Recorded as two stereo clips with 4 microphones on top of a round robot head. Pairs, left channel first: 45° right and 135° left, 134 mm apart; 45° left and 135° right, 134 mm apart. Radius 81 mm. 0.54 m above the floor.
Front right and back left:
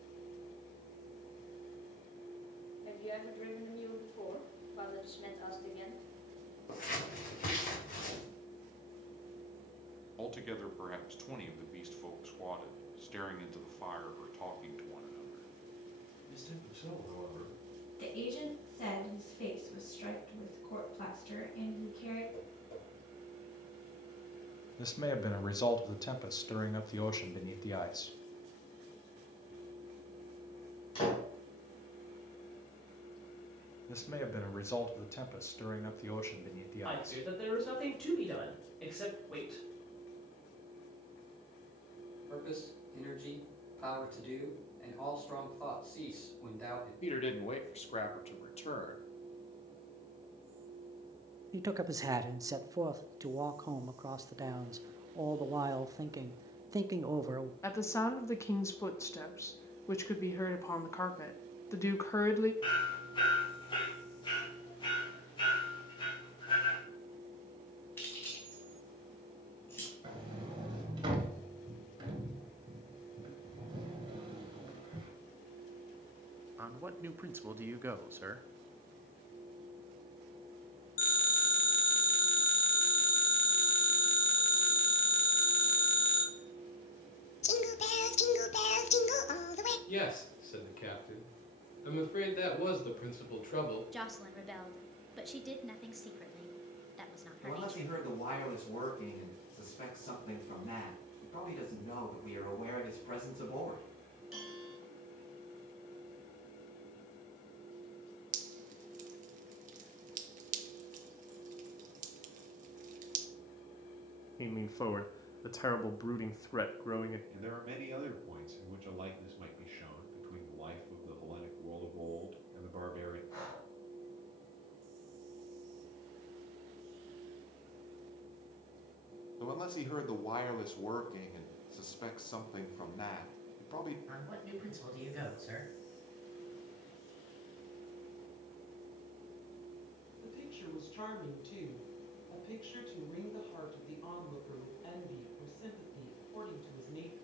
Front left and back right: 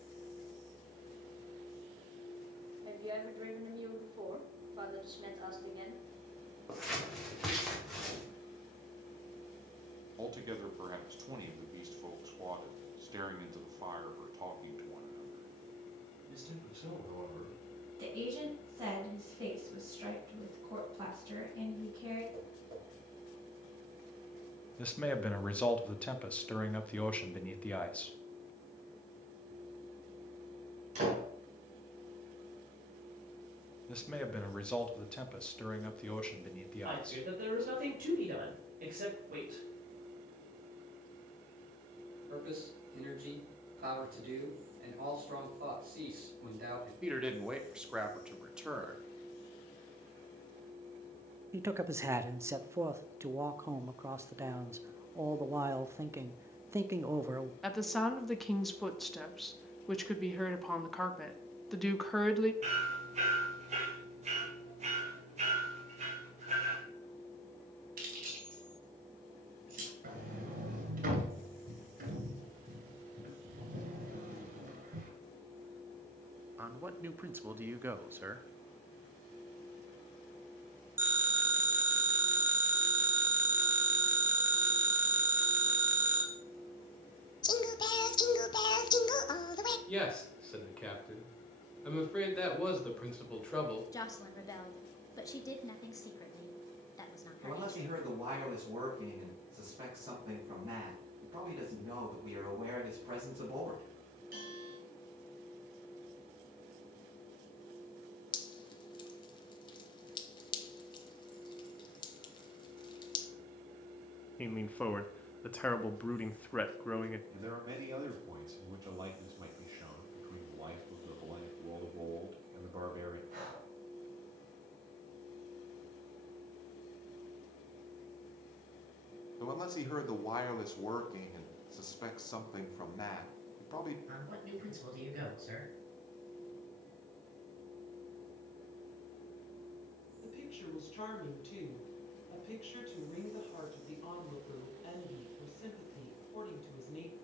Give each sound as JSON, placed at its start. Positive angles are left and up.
{"t": 2.9, "sound": "a woman speaking", "azimuth_deg": -85, "distance_m": 2.5}
{"t": 6.7, "sound": "scissors", "azimuth_deg": -45, "distance_m": 3.0}
{"t": 10.2, "sound": "a man speaking", "azimuth_deg": -125, "distance_m": 1.4}
{"t": 16.3, "sound": "a man speaking", "azimuth_deg": -85, "distance_m": 5.0}
{"t": 18.0, "sound": "a woman speaking", "azimuth_deg": -75, "distance_m": 5.0}
{"t": 22.3, "sound": "tapping", "azimuth_deg": -75, "distance_m": 5.0}
{"t": 24.8, "sound": "a man speaking", "azimuth_deg": -25, "distance_m": 1.0}
{"t": 30.9, "sound": "a door slam", "azimuth_deg": -95, "distance_m": 3.5}
{"t": 33.9, "sound": "a man speaking", "azimuth_deg": -25, "distance_m": 1.2}
{"t": 36.9, "sound": "a woman speaking", "azimuth_deg": -130, "distance_m": 2.5}
{"t": 42.3, "sound": "a man speaking", "azimuth_deg": -125, "distance_m": 4.5}
{"t": 47.0, "sound": "a man speaking", "azimuth_deg": -55, "distance_m": 1.4}
{"t": 51.5, "sound": "a man speaking", "azimuth_deg": 175, "distance_m": 0.7}
{"t": 57.6, "sound": "a woman speaking", "azimuth_deg": -40, "distance_m": 0.9}
{"t": 62.6, "sound": "hammering", "azimuth_deg": -100, "distance_m": 2.5}
{"t": 68.0, "sound": "keys jangling", "azimuth_deg": -120, "distance_m": 2.5}
{"t": 70.0, "sound": "a sliding door", "azimuth_deg": -165, "distance_m": 1.9}
{"t": 76.6, "sound": "a man speaking", "azimuth_deg": 180, "distance_m": 0.6}
{"t": 81.0, "sound": "a phone ringing", "azimuth_deg": -65, "distance_m": 1.5}
{"t": 87.4, "sound": "singing", "azimuth_deg": -10, "distance_m": 0.5}
{"t": 89.9, "sound": "a man speaking", "azimuth_deg": -40, "distance_m": 2.0}
{"t": 93.9, "sound": "a woman speaking", "azimuth_deg": 45, "distance_m": 1.2}
{"t": 97.4, "sound": "a man speaking", "azimuth_deg": -80, "distance_m": 4.0}
{"t": 104.3, "sound": "a bell", "azimuth_deg": -135, "distance_m": 4.5}
{"t": 108.3, "sound": "dripping", "azimuth_deg": 100, "distance_m": 0.8}
{"t": 114.4, "sound": "a man speaking", "azimuth_deg": -20, "distance_m": 0.6}
{"t": 117.3, "sound": "a man speaking", "azimuth_deg": 170, "distance_m": 1.2}
{"t": 123.3, "sound": "breathing", "azimuth_deg": -110, "distance_m": 3.5}
{"t": 129.4, "sound": "a man speaking", "azimuth_deg": -5, "distance_m": 1.3}
{"t": 134.1, "sound": "a man speaking", "azimuth_deg": -140, "distance_m": 3.5}
{"t": 140.2, "sound": "a woman speaking", "azimuth_deg": 10, "distance_m": 3.0}